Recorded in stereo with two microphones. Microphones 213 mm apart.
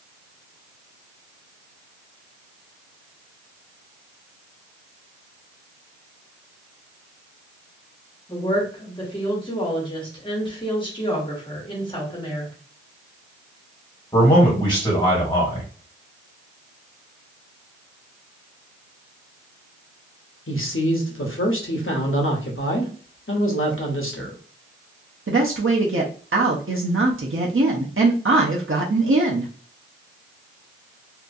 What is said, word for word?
The work of the field zoologist and field geographer in South America. For a moment we stood eye to eye. He seized the first he found unoccupied and was left undisturbed. The best way to get out is not to get in, and I've gotten in.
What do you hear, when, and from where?
8.3 s a woman speaking: 20° left (ahead or behind), 1.3 m
14.1 s a man speaking: 20° left (ahead or behind), 1.6 m
20.5 s a man speaking: 75° left (ahead or behind), 0.8 m
25.3 s a woman speaking: 70° right (ahead or behind), 0.6 m